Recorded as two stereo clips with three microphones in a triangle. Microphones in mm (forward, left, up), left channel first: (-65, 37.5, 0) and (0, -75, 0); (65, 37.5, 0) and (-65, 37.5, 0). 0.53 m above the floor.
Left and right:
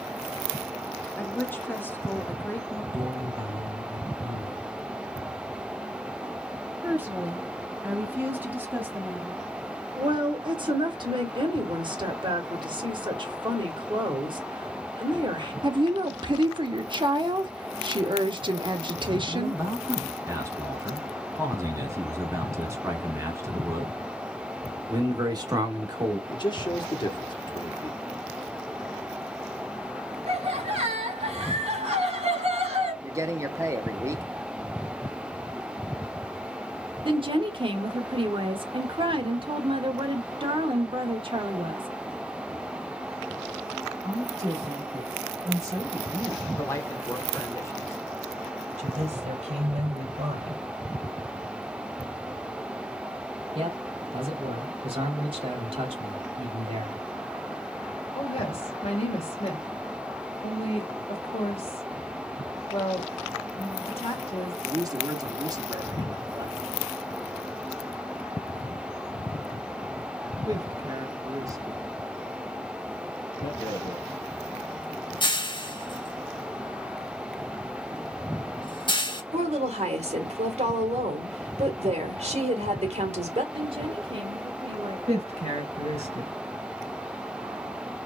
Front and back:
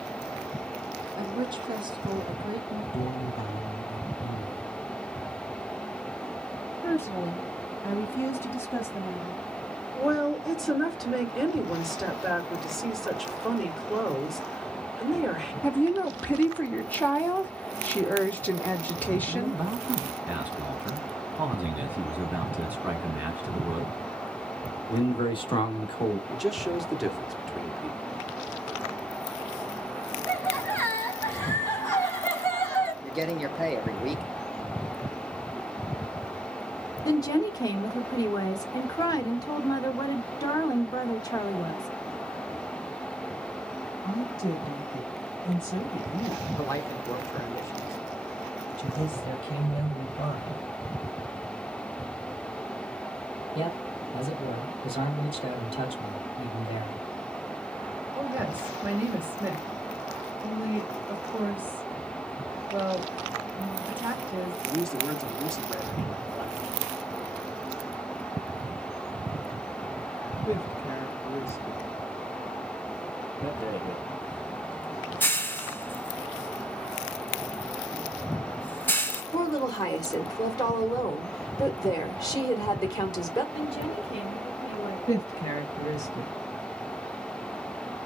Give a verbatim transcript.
At which festival a great many... Personally, I refuse to discuss the matter. Well, it's enough to make anyone step backward to see such funny clothes. And they are... Have you no pity for your child? She urged in agitation. What about him? Asked Walter, pausing as he was about to strike a match to the wood. Wind very strong and cold. It just shows the difference between people. You're getting your pay every week. Then Jenny came with her pretty ways and cried and told Mother what a darling brother Charlie was. I did like it, and so did you. The life and work foundations. To this there came no reply. Yet, as it were, his arm reached out and touched me, even there. Oh yes, my name is Smith. Only, of course, well, the fact is... Use the words of Lucifer. With characteristic. Not really. Poor little Hyacinth, left all alone. But there, she had had the Countess Beth and Jenny came. Fifth characteristic.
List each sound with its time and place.
1.2 s a woman speaking: 175° right, 0.8 m
2.9 s a man speaking: 10° left, 1.7 m
6.8 s a woman speaking: 20° right, 0.6 m
10.0 s a woman speaking: 85° right, 1.2 m
15.6 s a woman speaking: 70° right, 0.9 m
19.3 s a man speaking: 110° right, 1.5 m
24.9 s a man speaking: 20° right, 1.1 m
26.3 s a man speaking: 90° left, 1.0 m
30.3 s laughter: 65° right, 2.0 m
33.0 s a man speaking: 90° right, 0.8 m
37.0 s a woman speaking: 45° right, 0.9 m
44.0 s a woman speaking: 20° right, 1.3 m
46.6 s a man speaking: 60° left, 1.1 m
48.8 s a woman speaking: 45° right, 2.5 m
53.5 s a man speaking: 30° right, 2.5 m
58.1 s a woman speaking: 105° left, 1.6 m
64.6 s a man speaking: 80° right, 0.9 m
70.5 s a man speaking: 45° right, 0.9 m
73.4 s a rattle: 75° left, 1.1 m
79.3 s a woman speaking: 55° right, 1.5 m
83.5 s a woman speaking: 25° right, 1.4 m
85.1 s a man speaking: 55° right, 3 m